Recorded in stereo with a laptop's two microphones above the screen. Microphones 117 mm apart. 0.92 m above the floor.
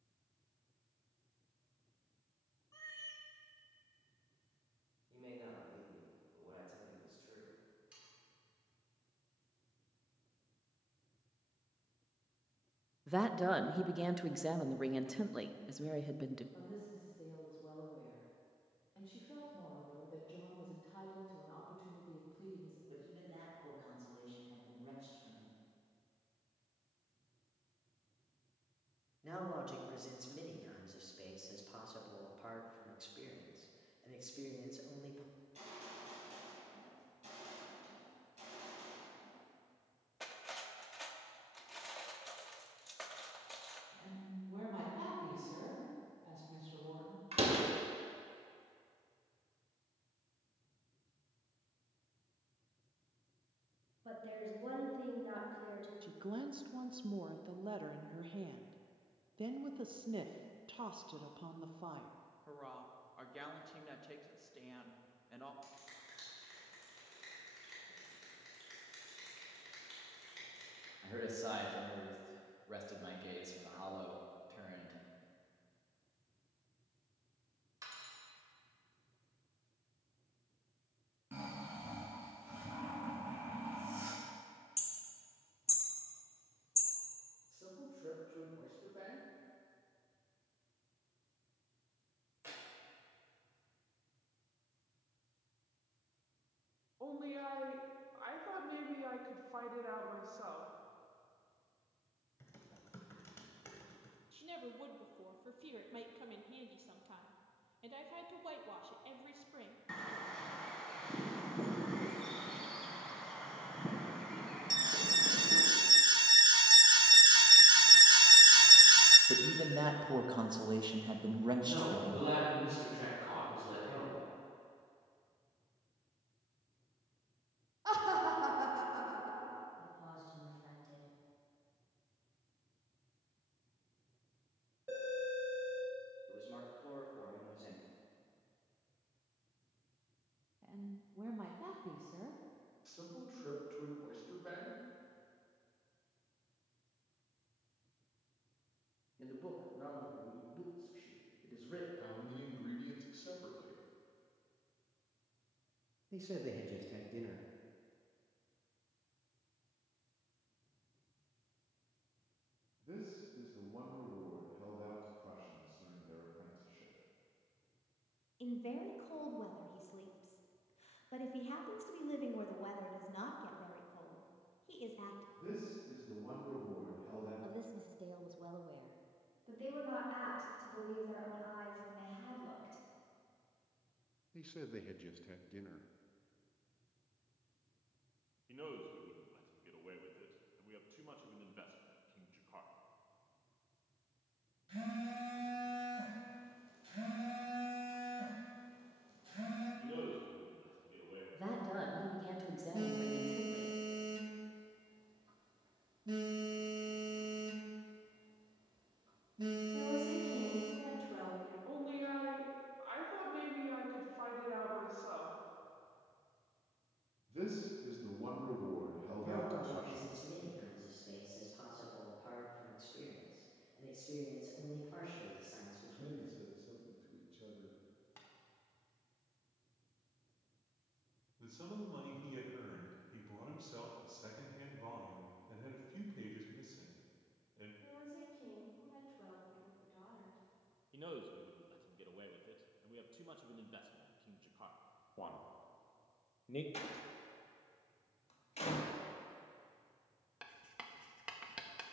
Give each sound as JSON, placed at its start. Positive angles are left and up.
{"t": 2.7, "sound": "a cat meowing", "side_deg": 35, "distance_m": 0.8}
{"t": 5.1, "sound": "a man speaking", "side_deg": -50, "distance_m": 3.5}
{"t": 7.9, "sound": "sawing", "side_deg": -10, "distance_m": 1.8}
{"t": 13.1, "sound": "a woman speaking", "side_deg": 0, "distance_m": 0.5}
{"t": 16.5, "sound": "a woman speaking", "side_deg": 20, "distance_m": 1.3}
{"t": 22.9, "sound": "a man speaking", "side_deg": -65, "distance_m": 3.0}
{"t": 29.2, "sound": "a man speaking", "side_deg": -5, "distance_m": 1.8}
{"t": 35.4, "sound": "a gunshot", "side_deg": -85, "distance_m": 3.0}
{"t": 40.2, "sound": "cutlery clinking", "side_deg": 0, "distance_m": 1.0}
{"t": 43.9, "sound": "a woman speaking", "side_deg": -80, "distance_m": 3.0}
{"t": 47.3, "sound": "a door slam", "side_deg": -60, "distance_m": 1.2}
{"t": 54.0, "sound": "a woman speaking", "side_deg": -55, "distance_m": 1.5}
{"t": 56.0, "sound": "a woman speaking", "side_deg": -45, "distance_m": 0.5}
{"t": 62.5, "sound": "a woman speaking", "side_deg": 0, "distance_m": 0.7}
{"t": 65.6, "sound": "a finger snap", "side_deg": 0, "distance_m": 2.5}
{"t": 71.0, "sound": "a man speaking", "side_deg": -30, "distance_m": 1.2}
{"t": 77.8, "sound": "cutlery clinking", "side_deg": -30, "distance_m": 1.7}
{"t": 81.3, "sound": "snoring", "side_deg": -20, "distance_m": 2.0}
{"t": 84.8, "sound": "hammering", "side_deg": 65, "distance_m": 1.0}
{"t": 87.5, "sound": "a man speaking", "side_deg": -35, "distance_m": 3.0}
{"t": 92.4, "sound": "keys jangling", "side_deg": -20, "distance_m": 2.5}
{"t": 97.0, "sound": "a woman speaking", "side_deg": -30, "distance_m": 1.2}
{"t": 102.4, "sound": "typing on a keyboard", "side_deg": 25, "distance_m": 1.3}
{"t": 104.3, "sound": "a woman speaking", "side_deg": -55, "distance_m": 0.7}
{"t": 109.9, "sound": "a bird", "side_deg": 5, "distance_m": 1.4}
{"t": 114.7, "sound": "an alarm", "side_deg": -35, "distance_m": 0.5}
{"t": 119.3, "sound": "a man speaking", "side_deg": -40, "distance_m": 0.9}
{"t": 121.7, "sound": "a man speaking", "side_deg": -75, "distance_m": 3.0}
{"t": 127.8, "sound": "laughter", "side_deg": -30, "distance_m": 0.8}
{"t": 129.8, "sound": "a woman speaking", "side_deg": -30, "distance_m": 3.0}
{"t": 134.9, "sound": "a phone ringing", "side_deg": -20, "distance_m": 3.0}
{"t": 136.3, "sound": "a man speaking", "side_deg": 35, "distance_m": 1.7}
{"t": 140.6, "sound": "a woman speaking", "side_deg": -20, "distance_m": 0.5}
{"t": 142.8, "sound": "a man speaking", "side_deg": -5, "distance_m": 2.0}
{"t": 149.2, "sound": "a man speaking", "side_deg": 10, "distance_m": 1.2}
{"t": 152.0, "sound": "a man speaking", "side_deg": 50, "distance_m": 2.0}
{"t": 156.1, "sound": "a man speaking", "side_deg": -25, "distance_m": 0.8}
{"t": 162.8, "sound": "a man speaking", "side_deg": -50, "distance_m": 1.0}
{"t": 168.4, "sound": "a woman speaking", "side_deg": 65, "distance_m": 0.8}
{"t": 175.3, "sound": "a man speaking", "side_deg": -45, "distance_m": 3.0}
{"t": 177.4, "sound": "a woman speaking", "side_deg": -45, "distance_m": 0.6}
{"t": 179.5, "sound": "a woman speaking", "side_deg": -60, "distance_m": 3.0}
{"t": 184.3, "sound": "a man speaking", "side_deg": 10, "distance_m": 0.5}
{"t": 188.5, "sound": "a man speaking", "side_deg": -15, "distance_m": 1.1}
{"t": 194.7, "sound": "a phone buzzing", "side_deg": -55, "distance_m": 2.5}
{"t": 199.8, "sound": "a man speaking", "side_deg": -70, "distance_m": 4.0}
{"t": 201.3, "sound": "a woman speaking", "side_deg": 0, "distance_m": 0.9}
{"t": 202.7, "sound": "a phone buzzing", "side_deg": -40, "distance_m": 0.9}
{"t": 209.7, "sound": "a woman speaking", "side_deg": -60, "distance_m": 3.0}
{"t": 211.7, "sound": "a woman speaking", "side_deg": -70, "distance_m": 1.9}
{"t": 217.3, "sound": "a man speaking", "side_deg": -60, "distance_m": 1.9}
{"t": 219.2, "sound": "a man speaking", "side_deg": 10, "distance_m": 1.9}
{"t": 225.8, "sound": "a man speaking", "side_deg": -55, "distance_m": 3.0}
{"t": 228.2, "sound": "tapping", "side_deg": 20, "distance_m": 0.8}
{"t": 231.4, "sound": "a man speaking", "side_deg": -40, "distance_m": 2.5}
{"t": 237.8, "sound": "a woman speaking", "side_deg": 15, "distance_m": 2.5}
{"t": 240.9, "sound": "a man speaking", "side_deg": -45, "distance_m": 0.6}
{"t": 245.2, "sound": "a man speaking", "side_deg": 75, "distance_m": 0.8}
{"t": 246.7, "sound": "a door slam", "side_deg": 65, "distance_m": 1.0}
{"t": 250.4, "sound": "writing", "side_deg": -10, "distance_m": 0.9}